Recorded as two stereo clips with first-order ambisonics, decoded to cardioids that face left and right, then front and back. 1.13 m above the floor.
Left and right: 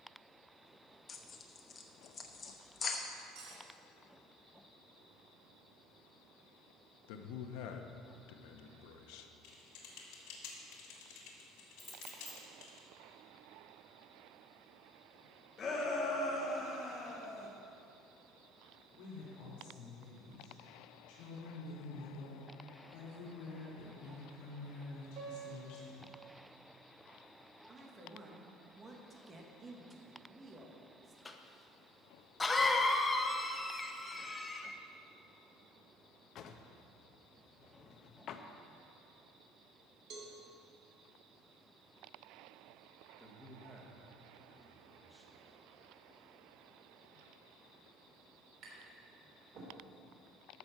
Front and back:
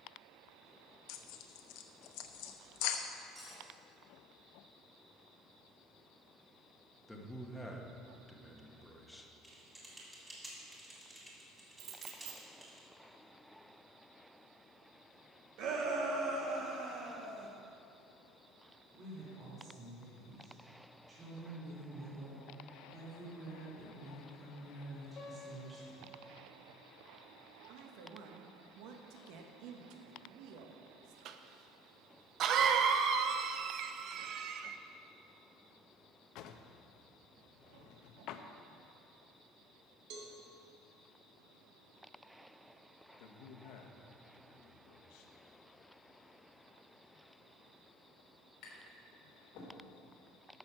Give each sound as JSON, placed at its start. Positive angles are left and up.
{"t": 1.1, "sound": "tearing paper", "azimuth_deg": 20, "distance_m": 0.8}
{"t": 3.4, "sound": "cutlery clinking", "azimuth_deg": -100, "distance_m": 3.0}
{"t": 7.1, "sound": "a man speaking", "azimuth_deg": 85, "distance_m": 1.0}
{"t": 9.4, "sound": "typing on a keyboard", "azimuth_deg": 100, "distance_m": 2.0}
{"t": 11.8, "sound": "keys jangling", "azimuth_deg": -175, "distance_m": 0.8}
{"t": 15.6, "sound": "a shout", "azimuth_deg": 155, "distance_m": 1.2}
{"t": 18.9, "sound": "a woman speaking", "azimuth_deg": 105, "distance_m": 3.0}
{"t": 25.2, "sound": "a piano", "azimuth_deg": -55, "distance_m": 1.8}
{"t": 27.7, "sound": "a woman speaking", "azimuth_deg": -165, "distance_m": 1.3}
{"t": 31.2, "sound": "a cough", "azimuth_deg": 160, "distance_m": 0.8}
{"t": 36.4, "sound": "a drawer", "azimuth_deg": 40, "distance_m": 0.6}
{"t": 40.1, "sound": "a cowbell", "azimuth_deg": -145, "distance_m": 2.0}
{"t": 43.2, "sound": "a man speaking", "azimuth_deg": 5, "distance_m": 1.4}
{"t": 48.6, "sound": "tapping", "azimuth_deg": -40, "distance_m": 3.5}